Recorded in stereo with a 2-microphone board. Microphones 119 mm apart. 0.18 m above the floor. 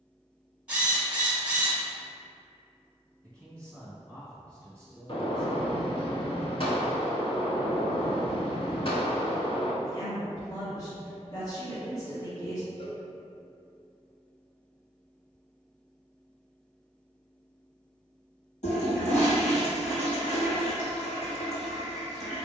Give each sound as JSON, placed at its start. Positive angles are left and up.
{"t": 0.7, "sound": "a drill", "side_deg": -10, "distance_m": 1.2}
{"t": 3.2, "sound": "a man speaking", "side_deg": 10, "distance_m": 1.7}
{"t": 5.1, "sound": "a gunshot", "side_deg": 50, "distance_m": 0.7}
{"t": 9.8, "sound": "a woman speaking", "side_deg": 30, "distance_m": 1.2}
{"t": 12.8, "sound": "a cowbell", "side_deg": 55, "distance_m": 0.6}
{"t": 18.6, "sound": "a toilet flushing", "side_deg": 80, "distance_m": 2.0}